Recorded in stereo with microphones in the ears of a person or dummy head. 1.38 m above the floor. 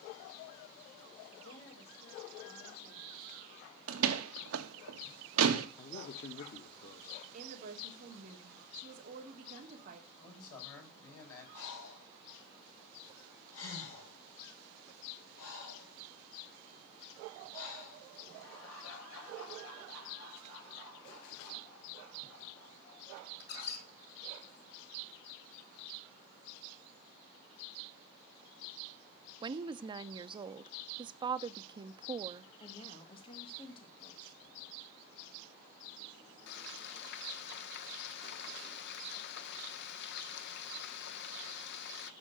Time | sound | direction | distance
1.3 | a woman speaking | 85° left | 6 m
3.9 | a door slam | 75° right (ahead or behind) | 1.3 m
5.8 | a man speaking | 50° left (ahead or behind) | 1.6 m
7.3 | a woman speaking | 40° right (ahead or behind) | 3 m
10.2 | a man speaking | 80° left | 7.5 m
11.5 | breathing | 80° left | 7 m
18.3 | laughter | 70° left (ahead or behind) | 6 m
23.4 | a squeak | 55° left (ahead or behind) | 2.5 m
29.4 | a woman speaking | 25° right (ahead or behind) | 0.6 m
32.6 | a woman speaking | 30° left (ahead or behind) | 2.0 m
36.5 | frying | 65° left (ahead or behind) | 0.8 m